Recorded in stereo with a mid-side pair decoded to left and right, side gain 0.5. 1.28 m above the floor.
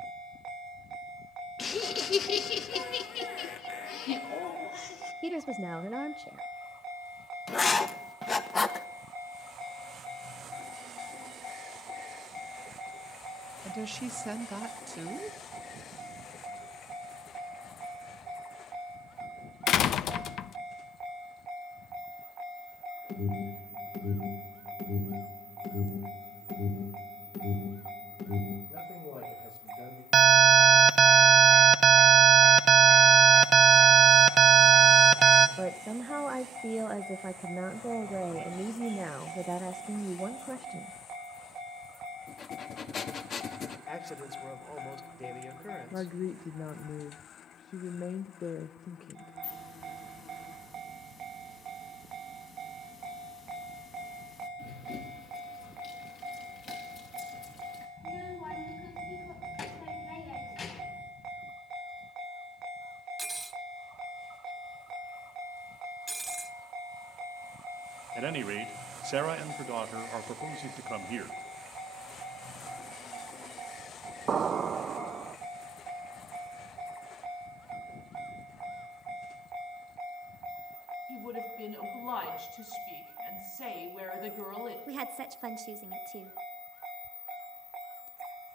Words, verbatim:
Peters was now in an armchair. And does she send that too? Nothing like it has been done before. But somehow I feel as if I could not go away and leave you now without asking you one question. Accidents were of almost daily occurrence. Marguerite did not move. She remained there thinking. At any rate, Sarah and her daughter are proposing to come here. He would have been obliged to speak and say where the girl is. We had such fun choosing it, too.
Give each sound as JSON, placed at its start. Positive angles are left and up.
{"t": 1.6, "sound": "laughter", "azimuth_deg": 35, "distance_m": 1.0}
{"t": 5.2, "sound": "a woman speaking", "azimuth_deg": -5, "distance_m": 0.5}
{"t": 7.5, "sound": "writing", "azimuth_deg": 30, "distance_m": 1.7}
{"t": 13.6, "sound": "a woman speaking", "azimuth_deg": -20, "distance_m": 1.3}
{"t": 19.7, "sound": "a door slam", "azimuth_deg": 65, "distance_m": 0.8}
{"t": 23.1, "sound": "an alarm", "azimuth_deg": 70, "distance_m": 7.0}
{"t": 28.7, "sound": "a man speaking", "azimuth_deg": 65, "distance_m": 6.5}
{"t": 30.1, "sound": "an alarm", "azimuth_deg": -45, "distance_m": 1.2}
{"t": 35.6, "sound": "a woman speaking", "azimuth_deg": -15, "distance_m": 1.0}
{"t": 42.3, "sound": "breathing", "azimuth_deg": 50, "distance_m": 2.0}
{"t": 43.9, "sound": "a man speaking", "azimuth_deg": 15, "distance_m": 2.5}
{"t": 45.9, "sound": "a woman speaking", "azimuth_deg": 50, "distance_m": 0.6}
{"t": 49.4, "sound": "a hiss", "azimuth_deg": 50, "distance_m": 4.0}
{"t": 54.6, "sound": "running footsteps", "azimuth_deg": 55, "distance_m": 6.0}
{"t": 58.0, "sound": "a child speaking", "azimuth_deg": 40, "distance_m": 6.0}
{"t": 63.2, "sound": "cutlery clinking", "azimuth_deg": -10, "distance_m": 2.0}
{"t": 68.2, "sound": "a man speaking", "azimuth_deg": -65, "distance_m": 1.3}
{"t": 74.3, "sound": "an explosion", "azimuth_deg": -45, "distance_m": 0.8}
{"t": 81.1, "sound": "a woman speaking", "azimuth_deg": 70, "distance_m": 9.0}
{"t": 84.9, "sound": "a woman speaking", "azimuth_deg": -55, "distance_m": 1.4}